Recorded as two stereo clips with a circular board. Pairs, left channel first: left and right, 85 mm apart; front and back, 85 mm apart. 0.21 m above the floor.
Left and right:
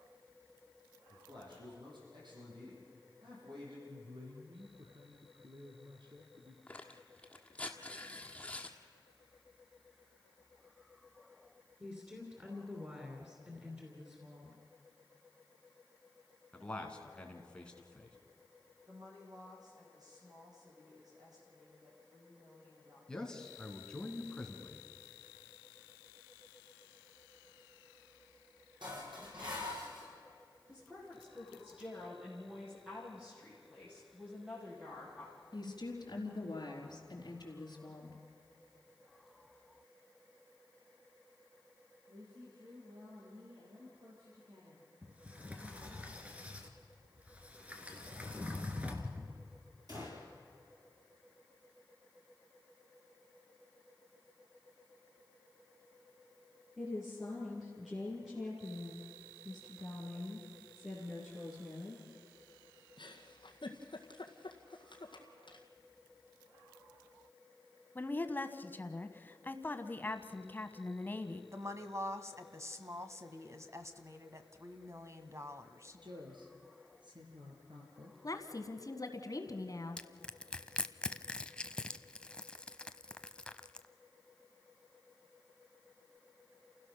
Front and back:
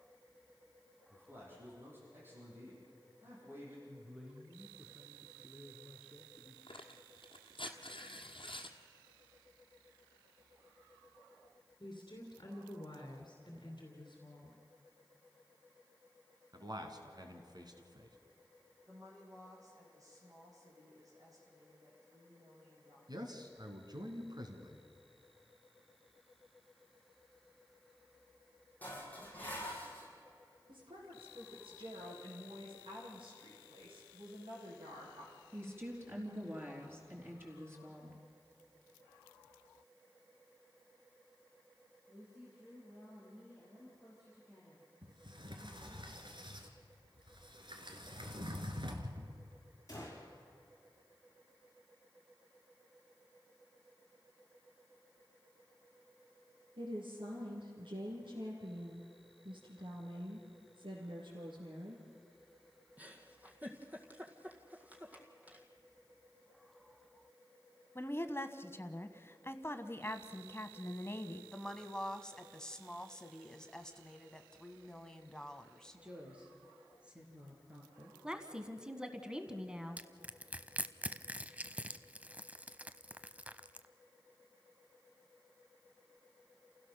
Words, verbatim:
The class was most excellent indeed. Halfway between blaming me for having declared myself to be... He stooped under the wires and entered this hall. At last, I had him face to face. The money loss at the small city is estimated at three million dollars. Yes, I will join you presently. His preference for Fitzgerald and Moy's Adams Street place was another yard up. He stooped under the wires and entered this hall. Lucy drew Laurel and me and them closer together. It is signed Jane Champion, Mister Dalmain, said Nurse Rosemary. When we had left each other, I thought of the absent captain in the Navy. The money loss at the small city is estimated at three million dollars. Joyce, said Lord Proctor. Last season seems like a dream to me now.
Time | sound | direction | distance
1.1 | a man speaking | 115° right | 7 m
3.9 | a man speaking | 95° right | 2 m
6.7 | tearing paper | 15° left | 1.5 m
11.8 | a woman speaking | 25° right | 3 m
16.5 | a man speaking | 165° left | 2.5 m
18.9 | a woman speaking | 130° right | 9 m
23.1 | a man speaking | 170° left | 2.5 m
28.8 | dishes clattering | 70° right | 6 m
30.7 | a woman speaking | 165° right | 7.5 m
35.5 | a woman speaking | 120° left | 4 m
42.1 | a woman speaking | 95° right | 5.5 m
45.0 | a sliding door | 165° right | 2 m
49.9 | a gunshot | 50° right | 5.5 m
56.8 | a woman speaking | straight behind | 4 m
63.0 | a giggle | 110° left | 1.9 m
68.0 | a woman speaking | 40° left | 1.1 m
71.5 | a woman speaking | 75° right | 1.3 m
75.9 | a woman speaking | 105° right | 4 m
78.2 | a woman speaking | 105° left | 1.6 m
80.0 | crushing | 145° left | 0.6 m